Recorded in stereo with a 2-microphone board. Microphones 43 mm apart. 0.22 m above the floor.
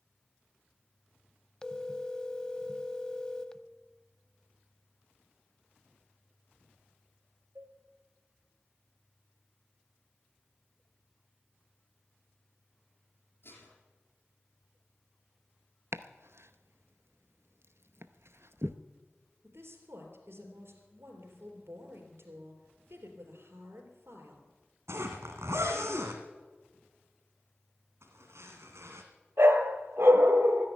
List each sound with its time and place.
1.6 s a phone ringing: 15° left (ahead or behind), 0.6 m
7.5 s a cowbell: 55° right (ahead or behind), 2.5 m
13.4 s dishes clattering: 60° left (ahead or behind), 5.5 m
15.9 s chopping: 80° right, 0.7 m
19.4 s a woman speaking: 65° right (ahead or behind), 4 m
24.9 s a zipper: 90° right, 2.5 m
29.4 s a dog barking: 70° right (ahead or behind), 1.3 m